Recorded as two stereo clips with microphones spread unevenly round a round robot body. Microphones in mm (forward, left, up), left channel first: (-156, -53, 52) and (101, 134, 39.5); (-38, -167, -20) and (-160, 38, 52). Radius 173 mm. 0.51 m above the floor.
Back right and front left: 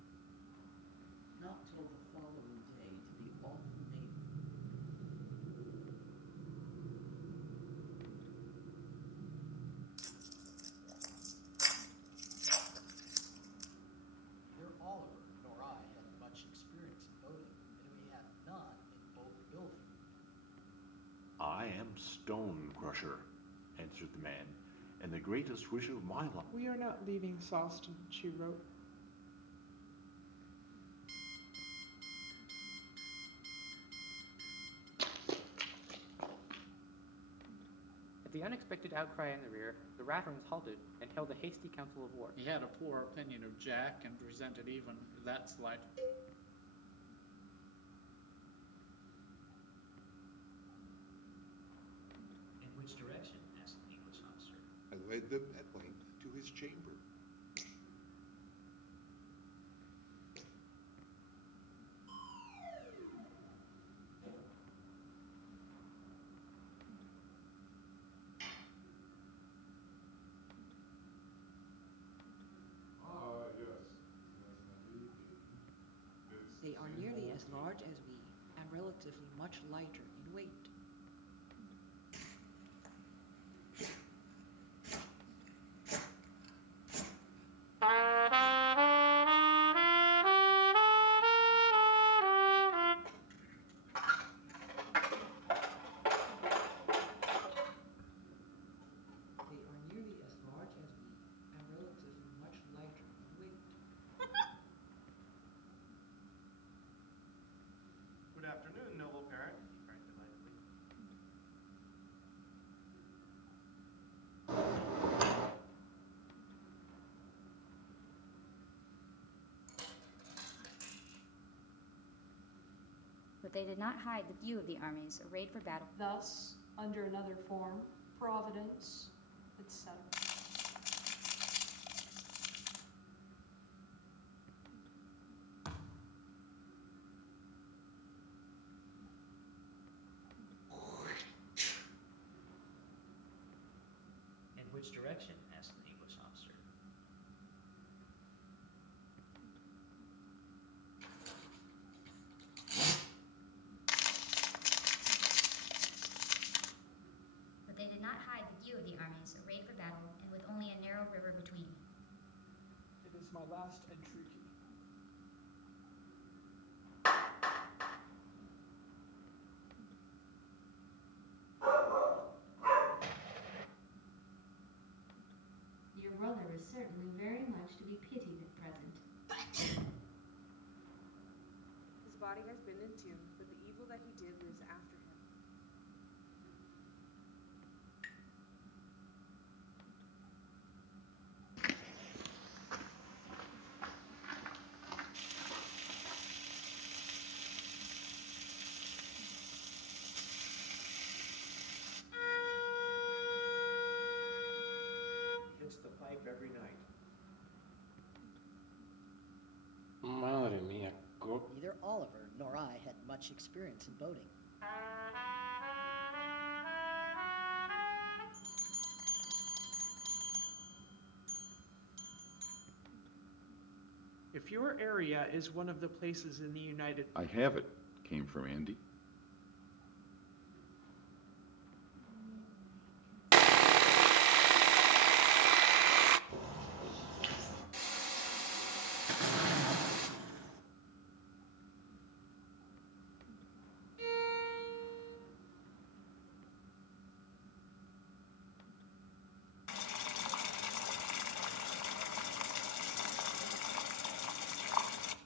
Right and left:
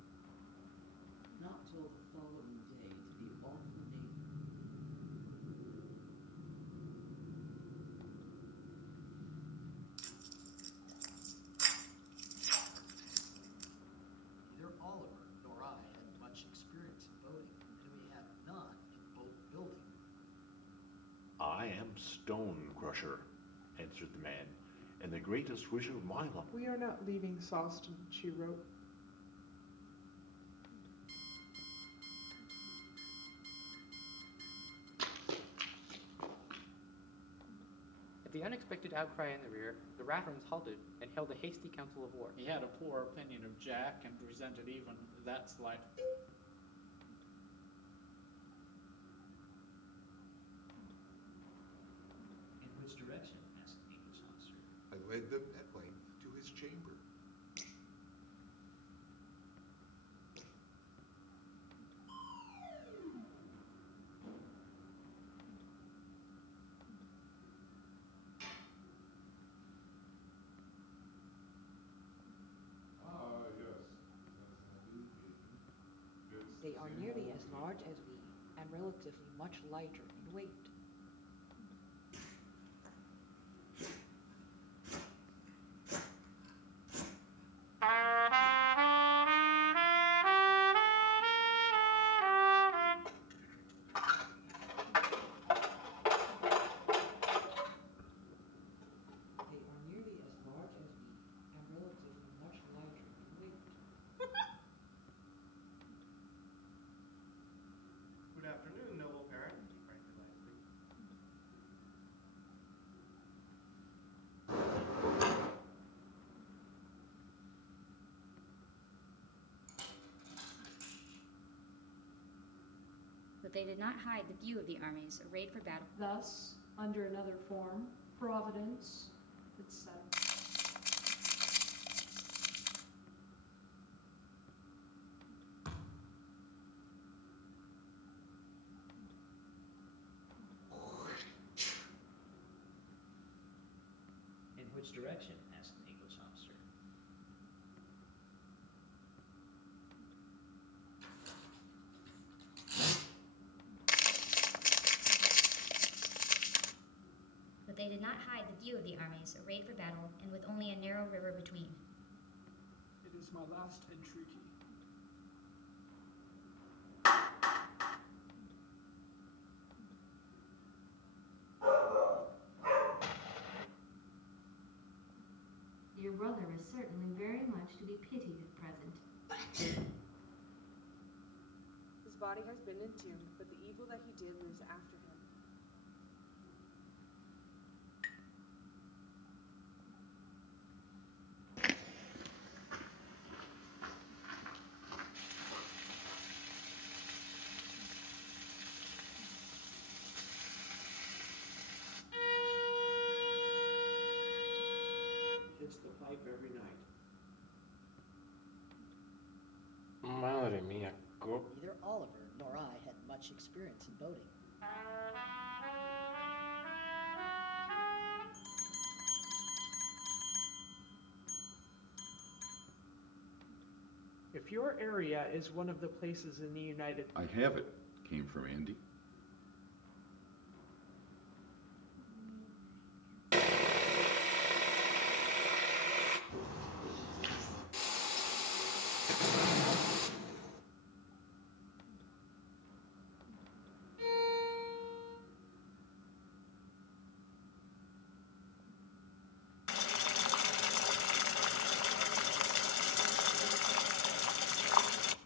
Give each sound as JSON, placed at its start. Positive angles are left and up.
{"t": 1.4, "sound": "a woman speaking", "azimuth_deg": 90, "distance_m": 9.5}
{"t": 3.1, "sound": "breathing", "azimuth_deg": 65, "distance_m": 1.1}
{"t": 10.0, "sound": "tearing paper", "azimuth_deg": 115, "distance_m": 1.4}
{"t": 14.4, "sound": "a man speaking", "azimuth_deg": -35, "distance_m": 3.0}
{"t": 21.4, "sound": "a man speaking", "azimuth_deg": -35, "distance_m": 1.3}
{"t": 26.5, "sound": "a woman speaking", "azimuth_deg": -20, "distance_m": 1.2}
{"t": 31.1, "sound": "an alarm clock", "azimuth_deg": 50, "distance_m": 6.0}
{"t": 35.0, "sound": "running footsteps", "azimuth_deg": 95, "distance_m": 1.2}
{"t": 38.2, "sound": "a man speaking", "azimuth_deg": -35, "distance_m": 0.9}
{"t": 42.4, "sound": "a man speaking", "azimuth_deg": 50, "distance_m": 1.4}
{"t": 46.0, "sound": "a cowbell", "azimuth_deg": 65, "distance_m": 7.0}
{"t": 52.6, "sound": "a man speaking", "azimuth_deg": 85, "distance_m": 5.5}
{"t": 54.9, "sound": "a man speaking", "azimuth_deg": 95, "distance_m": 1.4}
{"t": 57.6, "sound": "a finger snap", "azimuth_deg": 90, "distance_m": 8.5}
{"t": 62.1, "sound": "crushing", "azimuth_deg": 40, "distance_m": 5.5}
{"t": 68.4, "sound": "dishes clattering", "azimuth_deg": 90, "distance_m": 7.0}
{"t": 73.0, "sound": "a man speaking", "azimuth_deg": 85, "distance_m": 5.0}
{"t": 76.6, "sound": "a woman speaking", "azimuth_deg": 20, "distance_m": 1.2}
{"t": 82.1, "sound": "a whoosh", "azimuth_deg": 65, "distance_m": 2.5}
{"t": 87.8, "sound": "a trumpet", "azimuth_deg": 110, "distance_m": 0.7}
{"t": 93.0, "sound": "a dropped coin", "azimuth_deg": -30, "distance_m": 3.0}
{"t": 99.5, "sound": "a woman speaking", "azimuth_deg": 95, "distance_m": 7.0}
{"t": 104.2, "sound": "a giggle", "azimuth_deg": 90, "distance_m": 0.6}
{"t": 108.3, "sound": "a man speaking", "azimuth_deg": 85, "distance_m": 3.5}
{"t": 114.5, "sound": "a bell", "azimuth_deg": 70, "distance_m": 6.5}
{"t": 119.7, "sound": "a dropped coin", "azimuth_deg": 85, "distance_m": 5.5}
{"t": 123.4, "sound": "a woman speaking", "azimuth_deg": 140, "distance_m": 0.9}
{"t": 126.0, "sound": "a woman speaking", "azimuth_deg": 30, "distance_m": 4.0}
{"t": 130.1, "sound": "crumpling", "azimuth_deg": -110, "distance_m": 1.9}
{"t": 135.7, "sound": "a thud", "azimuth_deg": 70, "distance_m": 5.0}
{"t": 140.7, "sound": "throat clearing", "azimuth_deg": 50, "distance_m": 4.0}
{"t": 144.6, "sound": "a man speaking", "azimuth_deg": 25, "distance_m": 1.9}
{"t": 151.0, "sound": "tearing paper", "azimuth_deg": 85, "distance_m": 10.0}
{"t": 153.9, "sound": "crumpling", "azimuth_deg": -115, "distance_m": 0.9}
{"t": 157.7, "sound": "a woman speaking", "azimuth_deg": -115, "distance_m": 2.5}
{"t": 163.0, "sound": "a man speaking", "azimuth_deg": -50, "distance_m": 1.9}
{"t": 167.1, "sound": "a clap", "azimuth_deg": -55, "distance_m": 1.6}
{"t": 171.6, "sound": "a shout", "azimuth_deg": 75, "distance_m": 6.0}
{"t": 173.0, "sound": "an explosion", "azimuth_deg": -30, "distance_m": 0.7}
{"t": 175.9, "sound": "a woman speaking", "azimuth_deg": 90, "distance_m": 5.0}
{"t": 179.3, "sound": "a sneeze", "azimuth_deg": 15, "distance_m": 2.5}
{"t": 182.1, "sound": "a woman speaking", "azimuth_deg": -95, "distance_m": 1.6}
{"t": 188.0, "sound": "tapping", "azimuth_deg": -85, "distance_m": 2.0}
{"t": 191.6, "sound": "footsteps", "azimuth_deg": -155, "distance_m": 0.6}
{"t": 195.1, "sound": "frying", "azimuth_deg": 10, "distance_m": 1.0}
{"t": 202.1, "sound": "a violin", "azimuth_deg": -115, "distance_m": 2.0}
{"t": 205.5, "sound": "a man speaking", "azimuth_deg": 55, "distance_m": 7.5}
{"t": 210.0, "sound": "a cough", "azimuth_deg": -15, "distance_m": 1.2}
{"t": 211.5, "sound": "a man speaking", "azimuth_deg": 55, "distance_m": 0.7}
{"t": 214.6, "sound": "a trumpet", "azimuth_deg": 90, "distance_m": 3.0}
{"t": 218.3, "sound": "a bell", "azimuth_deg": -10, "distance_m": 4.5}
{"t": 224.3, "sound": "a woman speaking", "azimuth_deg": 5, "distance_m": 1.0}
{"t": 227.2, "sound": "a man speaking", "azimuth_deg": 115, "distance_m": 0.8}
{"t": 231.9, "sound": "whispering", "azimuth_deg": 90, "distance_m": 7.0}
{"t": 233.3, "sound": "sawing", "azimuth_deg": 50, "distance_m": 0.6}
{"t": 236.3, "sound": "a bird", "azimuth_deg": 80, "distance_m": 8.5}
{"t": 237.7, "sound": "frying", "azimuth_deg": -30, "distance_m": 2.5}
{"t": 239.1, "sound": "an explosion", "azimuth_deg": -15, "distance_m": 2.5}
{"t": 244.0, "sound": "a violin", "azimuth_deg": 70, "distance_m": 7.5}
{"t": 249.7, "sound": "boiling", "azimuth_deg": -100, "distance_m": 0.6}